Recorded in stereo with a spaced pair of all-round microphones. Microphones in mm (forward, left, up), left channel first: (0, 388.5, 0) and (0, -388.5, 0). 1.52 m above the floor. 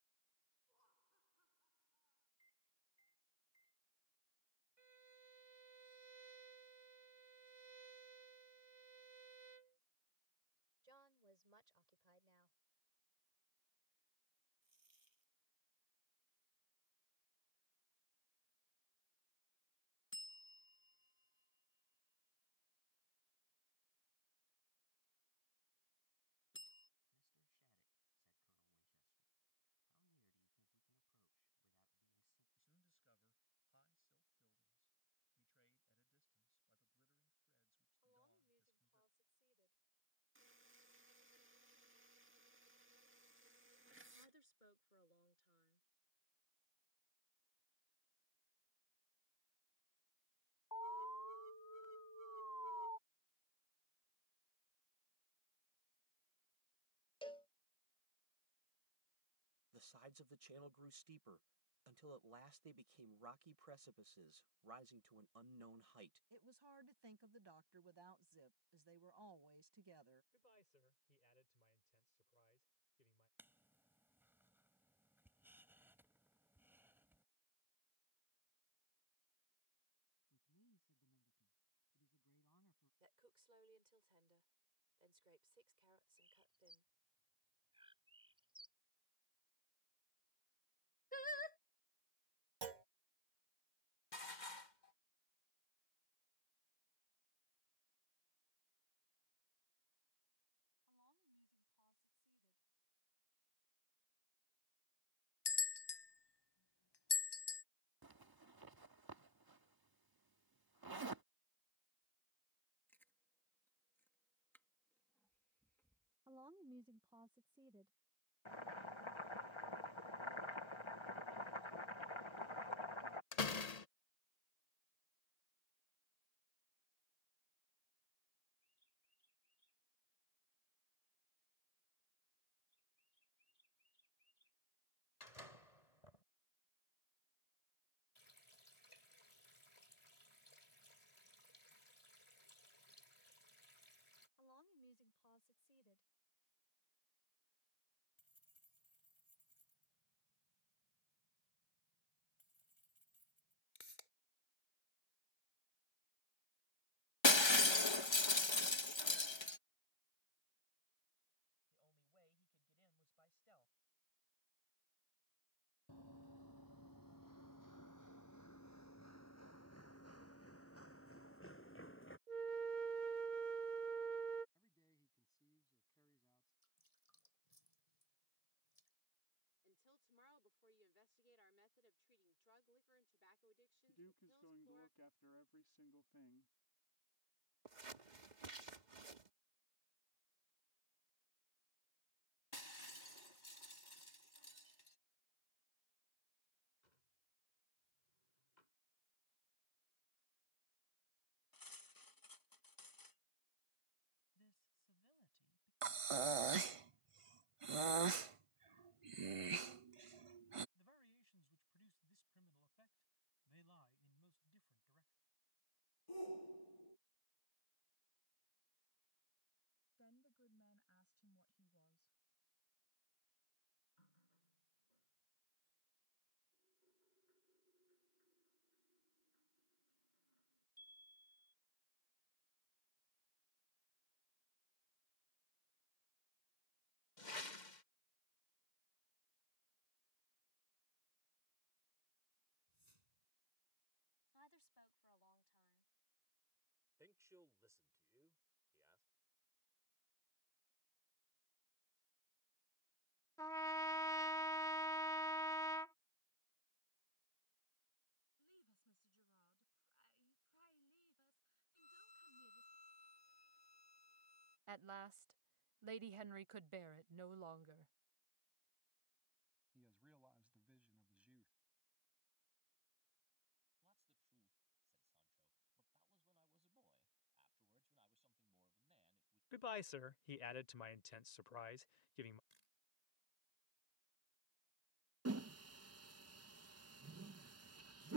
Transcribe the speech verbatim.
John was much occupied now. Mister Shattuck, said Colonel Winchester, how near do you think we can approach without being seen? We soon discover high silk buildings, betrayed at a distance by the glittering threads which the dawn has converted. A long music pause succeeded. Neither spoke for a long time. The sides of the channel grew steeper, until at last they became rocky precipices, rising to an unknown height. It was hard to think of the doctor without Zip, as they were always together. Goodbye, sir, he added to my intense surprise, giving my... With me, said the mendicant. It is a great honor for... Let cook slowly until tender, then scrape six carrots and cut thin. A long musing pause succeeded. A long musing pause succeeded. A long and musing pause succeeded. The only way he could get in was by stealth. Conceives or carries out. Until tomorrow, before you investigate our method of treating drug, liquor, and tobacco addictions. The Duke is going to look after every single thing. This civility. Uh, uh, the variations which produce this criminal effect may lie in most different directions. Then the good man asked him what he was. Neither spoke for a long time. Think she'll listen to you? He asked. Leave us, Mister Gerard. Pray, pray, leave us, and don't come near this. At last, Lady Henry could bear it no longer. He has realized the vision of his youth. That's the truth, said Sancho, but that was when I was a boy. Afterwards, when I was something more of a man, it was... Goodbye, sir, he added to my intense surprise, giving my...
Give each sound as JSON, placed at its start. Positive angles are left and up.
{"t": 0.7, "sound": "laughter", "side_deg": 60}
{"t": 2.4, "sound": "a microwave", "side_deg": 35}
{"t": 4.8, "sound": "a violin", "side_deg": -45}
{"t": 10.8, "sound": "a woman speaking", "side_deg": -50}
{"t": 14.6, "sound": "a dropped coin", "side_deg": -35}
{"t": 20.1, "sound": "a bell", "side_deg": 15}
{"t": 27.1, "sound": "a man speaking", "side_deg": 45}
{"t": 32.6, "sound": "a man speaking", "side_deg": 15}
{"t": 38.0, "sound": "a woman speaking", "side_deg": 55}
{"t": 40.4, "sound": "a buzzer", "side_deg": -15}
{"t": 44.1, "sound": "a woman speaking", "side_deg": 80}
{"t": 50.7, "sound": "an alarm", "side_deg": 25}
{"t": 57.2, "sound": "a cowbell", "side_deg": 5}
{"t": 59.7, "sound": "a man speaking", "side_deg": -45}
{"t": 66.3, "sound": "a woman speaking", "side_deg": -35}
{"t": 70.3, "sound": "a man speaking", "side_deg": 85}
{"t": 73.4, "sound": "writing", "side_deg": -5}
{"t": 80.3, "sound": "a man speaking", "side_deg": 30}
{"t": 83.0, "sound": "a woman speaking", "side_deg": -85}
{"t": 86.2, "sound": "a bird", "side_deg": -5}
{"t": 91.1, "sound": "singing", "side_deg": 10}
{"t": 92.6, "sound": "a clunk", "side_deg": -70}
{"t": 94.1, "sound": "dishes clattering", "side_deg": 70}
{"t": 100.9, "sound": "a woman speaking", "side_deg": 75}
{"t": 105.5, "sound": "a bell", "side_deg": 35}
{"t": 108.0, "sound": "a zipper", "side_deg": -30}
{"t": 112.9, "sound": "chewing", "side_deg": 5}
{"t": 116.3, "sound": "a woman speaking", "side_deg": -5}
{"t": 118.5, "sound": "boiling", "side_deg": 35}
{"t": 123.3, "sound": "a door slam", "side_deg": 55}
{"t": 128.6, "sound": "a bird", "side_deg": 75}
{"t": 135.2, "sound": "a door slam", "side_deg": 50}
{"t": 138.2, "sound": "a running tap", "side_deg": 40}
{"t": 144.4, "sound": "a woman speaking", "side_deg": 55}
{"t": 148.2, "sound": "keys jangling", "side_deg": 35}
{"t": 153.8, "sound": "a pop", "side_deg": 75}
{"t": 157.2, "sound": "breaking glass", "side_deg": 35}
{"t": 161.7, "sound": "a man speaking", "side_deg": 45}
{"t": 165.9, "sound": "running footsteps", "side_deg": 30}
{"t": 172.3, "sound": "a flute", "side_deg": -70}
{"t": 174.6, "sound": "a man speaking", "side_deg": 5}
{"t": 176.6, "sound": "dripping", "side_deg": 50}
{"t": 179.6, "sound": "a woman speaking", "side_deg": 80}
{"t": 183.9, "sound": "a man speaking", "side_deg": 30}
{"t": 187.7, "sound": "scissors", "side_deg": -65}
{"t": 192.5, "sound": "breaking glass", "side_deg": 80}
{"t": 196.8, "sound": "a drawer", "side_deg": 70}
{"t": 201.5, "sound": "cutlery clinking", "side_deg": 30}
{"t": 204.3, "sound": "a woman speaking", "side_deg": 50}
{"t": 205.8, "sound": "breathing", "side_deg": -45}
{"t": 210.8, "sound": "a man speaking", "side_deg": 50}
{"t": 216.1, "sound": "a shout", "side_deg": 45}
{"t": 220.0, "sound": "a woman speaking", "side_deg": 15}
{"t": 224.0, "sound": "a running tap", "side_deg": 75}
{"t": 230.8, "sound": "a chime", "side_deg": 5}
{"t": 237.2, "sound": "a whoosh", "side_deg": 65}
{"t": 242.7, "sound": "a whoosh", "side_deg": 60}
{"t": 244.3, "sound": "a woman speaking", "side_deg": 85}
{"t": 247.0, "sound": "a man speaking", "side_deg": -5}
{"t": 253.4, "sound": "a trumpet", "side_deg": 5}
{"t": 258.4, "sound": "a woman speaking", "side_deg": 40}
{"t": 261.8, "sound": "a violin", "side_deg": 30}
{"t": 264.7, "sound": "a woman speaking", "side_deg": -45}
{"t": 269.7, "sound": "a man speaking", "side_deg": 0}
{"t": 273.8, "sound": "a man speaking", "side_deg": -10}
{"t": 279.5, "sound": "a man speaking", "side_deg": 60}
{"t": 282.5, "sound": "a camera shutter", "side_deg": 55}
{"t": 285.2, "sound": "a whoosh", "side_deg": -20}